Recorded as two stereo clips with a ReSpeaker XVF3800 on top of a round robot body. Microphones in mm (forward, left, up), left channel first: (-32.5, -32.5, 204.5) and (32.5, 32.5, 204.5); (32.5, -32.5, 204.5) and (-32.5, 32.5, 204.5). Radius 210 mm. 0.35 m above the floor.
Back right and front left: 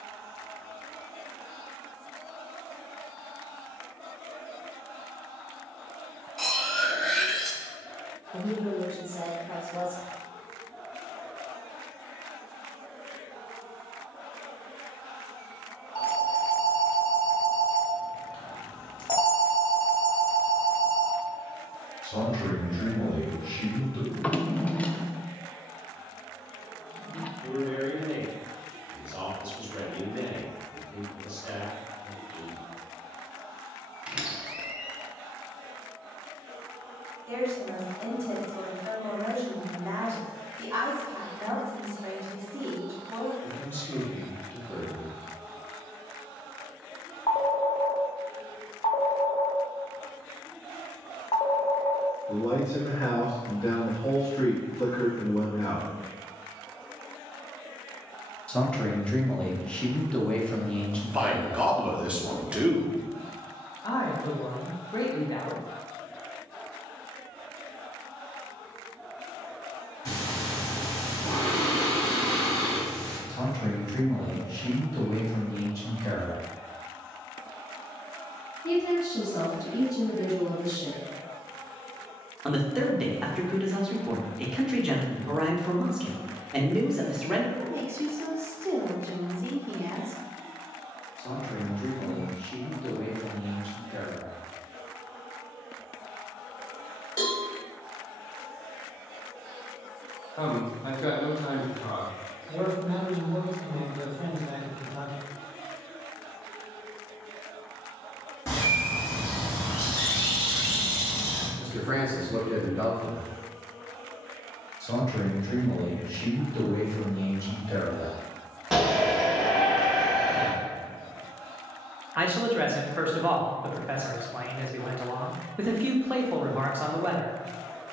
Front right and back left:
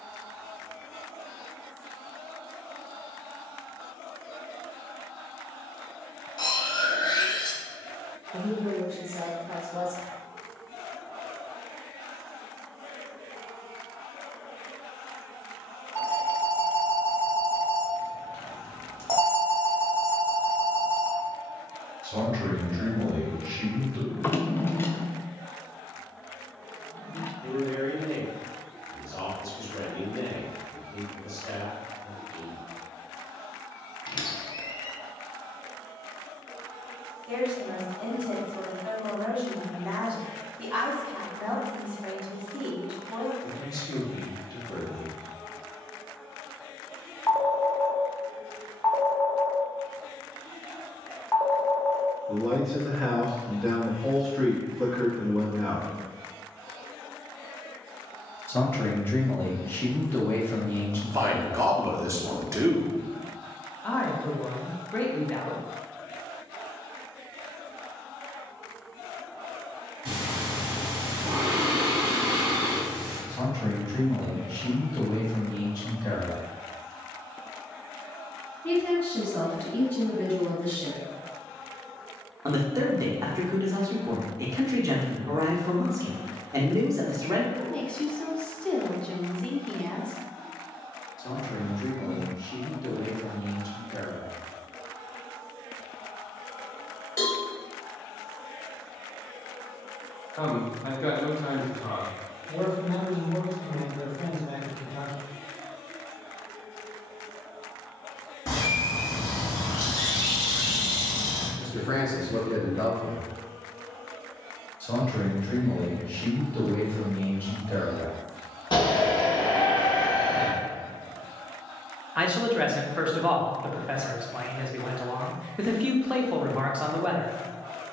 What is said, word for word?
Remember what she sacrificed was it? Sauntering dreamily, she looked at We were there even eight. His office was ready in May, complete with a staff of eighty. There's the most intense sort of thermal erosion you can imagine. The ice cap melts and is sprayed to the sea, which boils. The ice field leaped to Gregory. The lights in the house and down the whole street flickered and went out. Sauntering dreamily, she moved away from the ancient By fire. Gobbler, this won't do. I, for one, greatly doubt it. Sauntering dreamily, she moved away from the ancient caravan. He attached himself to each individual of the ship. On the third day after Kutuzov's report, a country gentleman arrived from Moscow, and news of the surrender. What makes you so still, Jonesy? He asked. Sauntering dreamily, she moved away from the ancient caravan. Come, I've got no time to talk. We're from Matters of Works Command for our friends back in Kentucky. Mister Francis, what can I look out for? Sauntering dreamily, she moved away from the ancient caravan. I shall address him first of all, the professor explained as we went along, with a few playful remarks on the weather.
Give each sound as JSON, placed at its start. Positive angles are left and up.
{"t": 6.4, "sound": "cutlery clinking", "azimuth_deg": -45, "distance_m": 0.7}
{"t": 8.3, "sound": "a woman speaking", "azimuth_deg": 165, "distance_m": 1.5}
{"t": 15.9, "sound": "a phone ringing", "azimuth_deg": -105, "distance_m": 1.2}
{"t": 22.0, "sound": "a man speaking", "azimuth_deg": -160, "distance_m": 1.5}
{"t": 24.1, "sound": "a drawer", "azimuth_deg": -75, "distance_m": 0.5}
{"t": 27.4, "sound": "a man speaking", "azimuth_deg": -20, "distance_m": 1.8}
{"t": 34.1, "sound": "a squeak", "azimuth_deg": -30, "distance_m": 0.7}
{"t": 37.3, "sound": "a woman speaking", "azimuth_deg": 75, "distance_m": 1.4}
{"t": 43.4, "sound": "a man speaking", "azimuth_deg": -75, "distance_m": 1.3}
{"t": 47.3, "sound": "a phone ringing", "azimuth_deg": -115, "distance_m": 0.7}
{"t": 52.3, "sound": "a man speaking", "azimuth_deg": -135, "distance_m": 1.1}
{"t": 58.5, "sound": "a man speaking", "azimuth_deg": -70, "distance_m": 1.0}
{"t": 60.9, "sound": "a man speaking", "azimuth_deg": 115, "distance_m": 0.9}
{"t": 63.8, "sound": "a man speaking", "azimuth_deg": -110, "distance_m": 1.0}
{"t": 70.0, "sound": "breathing", "azimuth_deg": 175, "distance_m": 1.1}
{"t": 73.3, "sound": "a man speaking", "azimuth_deg": -85, "distance_m": 1.8}
{"t": 78.6, "sound": "a woman speaking", "azimuth_deg": -105, "distance_m": 1.9}
{"t": 82.5, "sound": "a man speaking", "azimuth_deg": 125, "distance_m": 1.0}
{"t": 87.6, "sound": "a woman speaking", "azimuth_deg": 20, "distance_m": 0.8}
{"t": 91.2, "sound": "a man speaking", "azimuth_deg": -65, "distance_m": 1.3}
{"t": 97.2, "sound": "a cowbell", "azimuth_deg": -90, "distance_m": 1.7}
{"t": 100.4, "sound": "a man speaking", "azimuth_deg": -95, "distance_m": 1.1}
{"t": 102.5, "sound": "a man speaking", "azimuth_deg": -25, "distance_m": 1.7}
{"t": 108.5, "sound": "a bird", "azimuth_deg": -90, "distance_m": 1.2}
{"t": 111.6, "sound": "a man speaking", "azimuth_deg": -15, "distance_m": 1.8}
{"t": 114.8, "sound": "a man speaking", "azimuth_deg": -105, "distance_m": 1.7}
{"t": 118.7, "sound": "a shout", "azimuth_deg": -40, "distance_m": 1.2}
{"t": 122.2, "sound": "a man speaking", "azimuth_deg": 80, "distance_m": 0.8}